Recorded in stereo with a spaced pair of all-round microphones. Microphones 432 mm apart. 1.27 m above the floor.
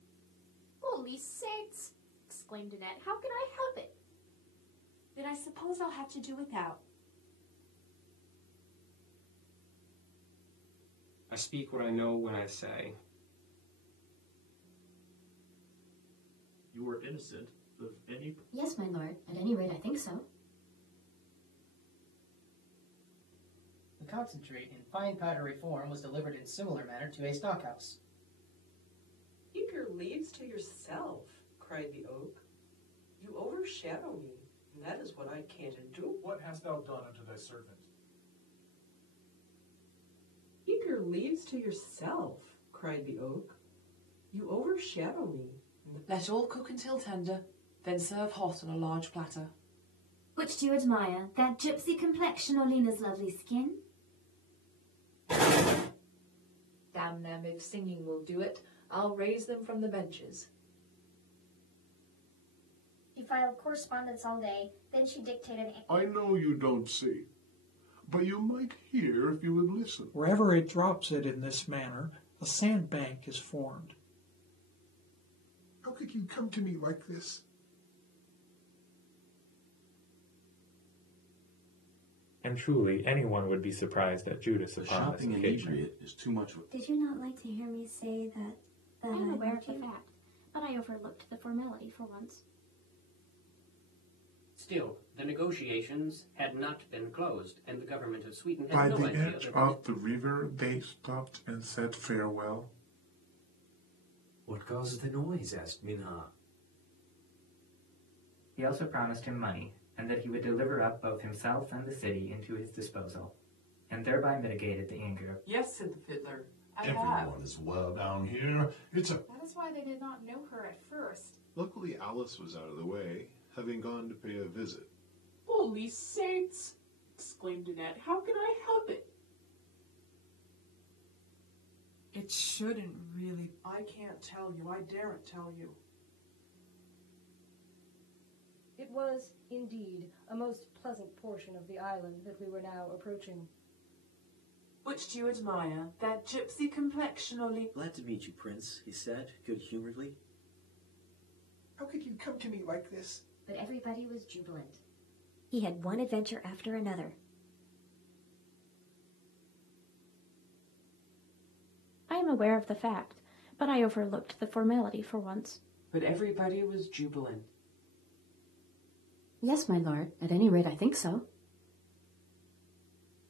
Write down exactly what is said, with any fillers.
Holy sakes! Exclaimed Annette. How can I help it? Then I suppose I'll have to do without. I speak what I know when I say. You are innocent of any... Yes, my lord. At any rate, I think so. The concentrate in fine powdery form was delivered in similar manner to a stockhouse. Keep your leaves to yourself, cried the oak. You overshadow me, and that is what I can't endure. What hast thou done unto thy servant? Keep your leaves to yourself, cried the oak. You overshadow me. Let all cook until tender, then serve hot on a large platter. Which do you admire, that gypsy complexion or Lena's lovely skin? Damn them, if singing will do it, I'll raise them from the benches. He filed correspondence all day, then she dictated... I know you don't see, but you might hear if you would listen. Wherever it drops it in this manner, a sandbank is formed. How could you come to me like this? And truly, anyone would be surprised at Judas the upon this occasion. Shopping inebriate is too much. Did you not like to hear me say that? that I'm aware of the fact, but I overlooked the formality for once. Still, the negotiations had not been closed, and the government of Sweden had By no idea. By the edge of the river, they stopped and said farewell. What causes the noise? Asked Minha. He also promised him money, and that he would deliver up both himself and the city into his disposal, and thereby mitigated the anger. Yes, said the fiddler. I Everyone have. is well down here. It's a... That is why they did not know her at first. Luckily, Alice was out of the way, having gone to pay a visit. Holy saints! Exclaimed Annette. How can I help it? It shouldn't really... I can't tell you. I daren't tell you. It was, indeed, a most pleasant portion of the island that we were now approaching. Which do you admire, that gypsy complexion or le... Glad to meet you, Prince, he said, good-humoredly. How could you come to me like this? But everybody was jubilant. He had one adventure after another. I am aware of the fact, but I overlooked the formality for once. But everybody was jubilant. Yes, my lord. At any rate, I think so.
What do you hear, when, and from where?
0.8 s a woman speaking: 5° left (ahead or behind), 1.0 m
5.2 s a woman speaking: 60° left (ahead or behind), 1.0 m
11.3 s a man speaking: 45° right (ahead or behind), 0.8 m
16.7 s a man speaking: 45° right (ahead or behind), 1.2 m
18.5 s a woman speaking: 35° right (ahead or behind), 3 m
24.0 s a man speaking: 5° left (ahead or behind), 1.3 m
29.5 s a woman speaking: 50° right (ahead or behind), 3 m
36.2 s a man speaking: 50° right (ahead or behind), 3 m
40.7 s a woman speaking: 65° right (ahead or behind), 2.0 m
46.1 s a woman speaking: centre (ahead or behind), 1.3 m
50.4 s a woman speaking: 45° right (ahead or behind), 1.1 m
55.3 s an explosion: 65° right (ahead or behind), 1.8 m
56.9 s a woman speaking: 40° right (ahead or behind), 1.9 m
63.2 s a woman speaking: 50° right (ahead or behind), 2 m
65.9 s a man speaking: 55° right (ahead or behind), 0.7 m
70.1 s a man speaking: 15° left (ahead or behind), 0.5 m
75.8 s a man speaking: 35° left (ahead or behind), 0.6 m
82.4 s a man speaking: 20° left (ahead or behind), 0.6 m
84.8 s a man speaking: 70° right (ahead or behind), 0.6 m
86.7 s a woman speaking: 40° right (ahead or behind), 3 m
89.1 s a woman speaking: 40° right (ahead or behind), 0.7 m
94.6 s a man speaking: 40° right (ahead or behind), 1.6 m
98.7 s a man speaking: 30° right (ahead or behind), 0.7 m
104.5 s a man speaking: 40° right (ahead or behind), 2.5 m
108.6 s a man speaking: 20° right (ahead or behind), 1.7 m
115.5 s a woman speaking: 55° right (ahead or behind), 2.5 m
116.8 s a man speaking: 65° left (ahead or behind), 1.6 m
119.3 s a woman speaking: 65° right (ahead or behind), 2 m
121.6 s a man speaking: centre (ahead or behind), 0.6 m
125.5 s a woman speaking: 45° right (ahead or behind), 2.0 m
132.1 s a woman speaking: 40° left (ahead or behind), 0.7 m
133.6 s a woman speaking: 55° right (ahead or behind), 1.3 m
138.8 s a woman speaking: 5° right (ahead or behind), 1.0 m
144.8 s a woman speaking: 40° right (ahead or behind), 2.5 m
147.8 s a man speaking: 30° right (ahead or behind), 0.7 m
151.8 s a man speaking: 60° right (ahead or behind), 2 m
153.5 s a woman speaking: 35° right (ahead or behind), 3 m
155.5 s a woman speaking: 5° left (ahead or behind), 0.6 m
162.1 s a woman speaking: centre (ahead or behind), 0.5 m
165.9 s a woman speaking: 65° left (ahead or behind), 1.0 m
169.4 s a woman speaking: 5° right (ahead or behind), 0.6 m